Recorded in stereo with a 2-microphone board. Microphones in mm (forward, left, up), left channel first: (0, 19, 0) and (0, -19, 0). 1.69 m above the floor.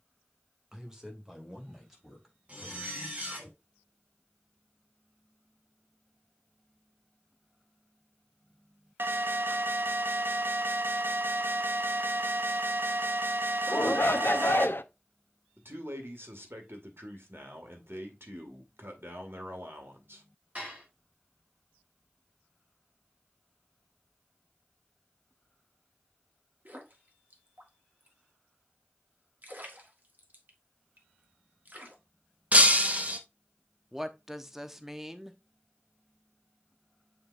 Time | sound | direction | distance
0.7 | a man speaking | 15° right (ahead or behind) | 2 m
2.5 | a zipper | 35° right (ahead or behind) | 2.5 m
9.0 | an alarm | 60° right (ahead or behind) | 0.8 m
13.7 | a shout | 65° left (ahead or behind) | 0.7 m
15.6 | a man speaking | 75° right (ahead or behind) | 1.9 m
20.6 | dishes clattering | 35° right (ahead or behind) | 5 m
26.6 | a splash | 50° right (ahead or behind) | 1.7 m
32.5 | breaking glass | 40° right (ahead or behind) | 1.1 m
33.9 | a woman speaking | 10° right (ahead or behind) | 0.8 m